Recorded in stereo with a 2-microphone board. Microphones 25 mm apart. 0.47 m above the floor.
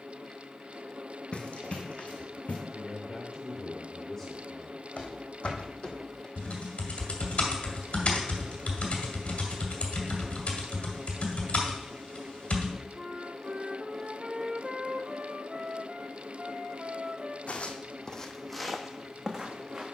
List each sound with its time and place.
1.3 s running footsteps: 50° left (ahead or behind), 1.3 m; by 2.6 s 65° left (ahead or behind), 2.0 m
2.7 s a man speaking: 15° left (ahead or behind), 1.5 m
5.0 s running footsteps: 70° left (ahead or behind), 1.9 m; by 6.3 s 10° left (ahead or behind), 1.2 m
6.4 s typing on a keyboard: 60° left (ahead or behind), 1.8 m
12.9 s a flute: 35° right (ahead or behind), 0.5 m
17.5 s footsteps: 65° left (ahead or behind), 1.1 m; by 19.8 s 30° right (ahead or behind), 2.0 m